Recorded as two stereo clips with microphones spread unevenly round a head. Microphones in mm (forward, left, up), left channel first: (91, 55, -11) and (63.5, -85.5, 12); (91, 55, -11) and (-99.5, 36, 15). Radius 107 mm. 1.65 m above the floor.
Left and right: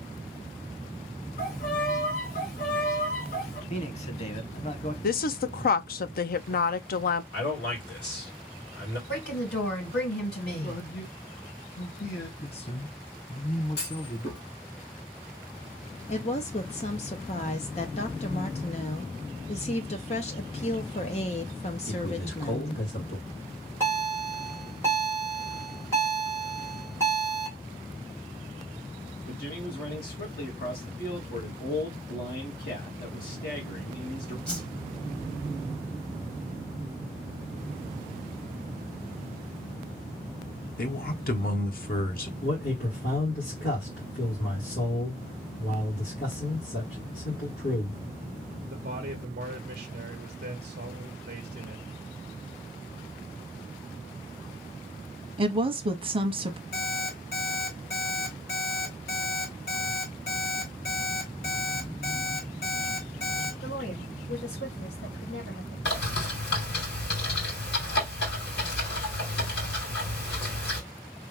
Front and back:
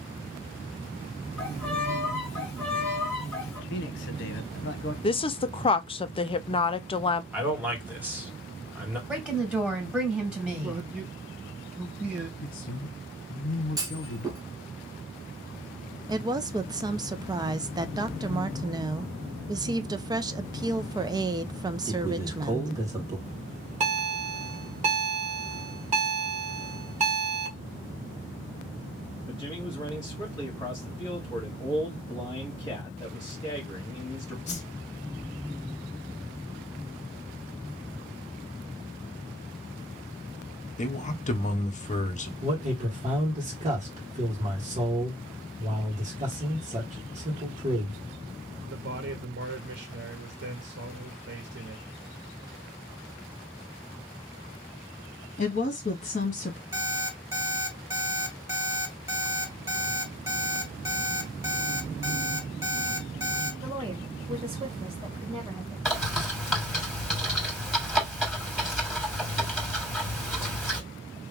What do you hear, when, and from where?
1.4 s a violin: 95° left, 2.5 m
3.7 s a man speaking: 35° left, 1.3 m
5.0 s a woman speaking: 70° left, 0.6 m
7.3 s a man speaking: 105° left, 2.5 m
9.1 s a woman speaking: 100° left, 2.5 m
10.6 s a man speaking: 105° left, 1.4 m
12.4 s a man speaking: 30° left, 1.2 m
13.8 s a clunk: 120° left, 1.4 m
16.1 s a woman speaking: 130° left, 0.6 m
21.9 s a man speaking: 115° left, 2 m
23.3 s a bell: 160° left, 1.9 m
29.3 s a man speaking: 80° left, 1.5 m
34.5 s a whoosh: 15° right, 1.1 m
40.8 s a man speaking: 60° left, 1.1 m
42.4 s a man speaking: 130° left, 1.7 m
48.7 s a man speaking: 140° right, 0.8 m
55.4 s a woman speaking: 55° right, 0.8 m
56.7 s an alarm clock: 115° left, 2.5 m
63.6 s a woman speaking: 120° left, 2 m
65.8 s a bird: 100° left, 3 m